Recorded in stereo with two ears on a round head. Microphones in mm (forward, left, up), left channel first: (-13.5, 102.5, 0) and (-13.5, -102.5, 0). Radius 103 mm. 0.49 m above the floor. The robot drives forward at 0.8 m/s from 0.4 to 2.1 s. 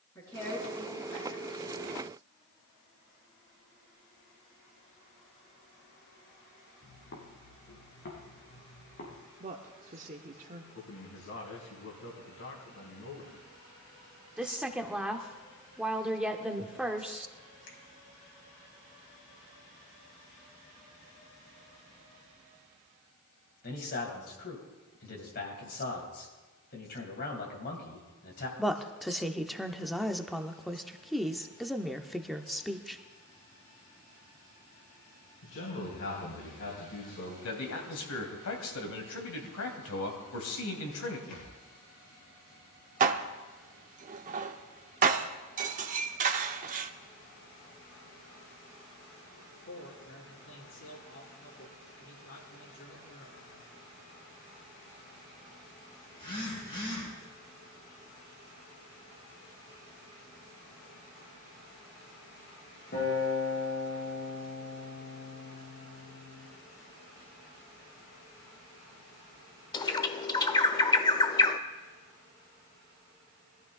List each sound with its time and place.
0.1 s a woman speaking: 10° left (ahead or behind), 5 m; by 1.4 s 15° left (ahead or behind), 4 m
6.8 s footsteps: 50° left (ahead or behind), 3 m; by 9.2 s 40° left (ahead or behind), 5 m
9.4 s a woman speaking: 35° right (ahead or behind), 1.0 m
10.8 s a man speaking: 60° left (ahead or behind), 3.5 m
14.4 s a woman speaking: 5° right (ahead or behind), 1.1 m
17.7 s a finger snap: 60° left (ahead or behind), 3 m
23.6 s a man speaking: 45° left (ahead or behind), 3 m
28.6 s a woman speaking: centre (ahead or behind), 0.8 m
35.4 s a man speaking: 65° left (ahead or behind), 4 m
37.4 s a man speaking: 70° left (ahead or behind), 2.5 m
41.3 s a thud: 80° left, 4 m
43.0 s dishes clattering: 35° right (ahead or behind), 0.7 m
49.7 s a man speaking: 60° left (ahead or behind), 4 m
56.1 s a phone buzzing: 20° left (ahead or behind), 5 m
62.9 s a guitar: 45° left (ahead or behind), 7.5 m
69.7 s a bird: 15° left (ahead or behind), 0.6 m